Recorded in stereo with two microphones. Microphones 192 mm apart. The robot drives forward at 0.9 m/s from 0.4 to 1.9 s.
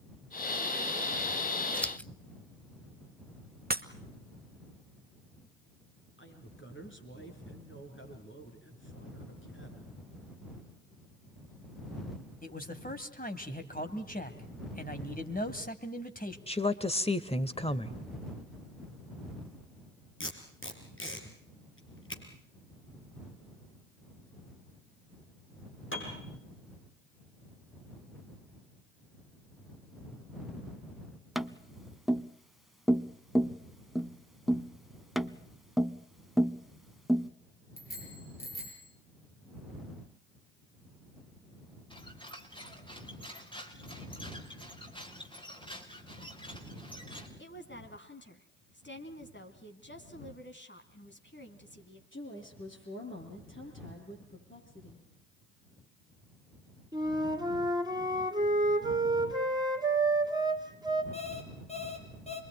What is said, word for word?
I am Gunner's wife and know how to load and fire a cannon. It was the first time she had called me Jack, and I needed no second invitation. She liked to see things coming. Standing as though he had just delivered a shot and was peering to see the... Joyce was for a moment tongue-tied with perplexity.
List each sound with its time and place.
1.7 s scissors: 5° left (ahead or behind), 0.7 m
3.7 s breaking glass: 50° right (ahead or behind), 1.0 m
6.2 s a woman speaking: 75° left (ahead or behind), 5.5 m
12.4 s a man speaking: 45° left (ahead or behind), 2 m
16.5 s a woman speaking: 30° left (ahead or behind), 1.0 m
20.2 s tape being pulled: 80° left, 3.5 m
25.9 s a piano: 80° left, 5.5 m
31.4 s tapping: centre (ahead or behind), 0.6 m
37.8 s a bicycle bell: 50° left (ahead or behind), 7 m
41.9 s a squeak: 25° left (ahead or behind), 2.5 m
47.4 s a woman speaking: 65° left (ahead or behind), 2.5 m
52.1 s a woman speaking: 75° left (ahead or behind), 7 m
56.9 s a flute: 20° right (ahead or behind), 2.5 m
61.1 s an alarm clock: 30° left (ahead or behind), 4 m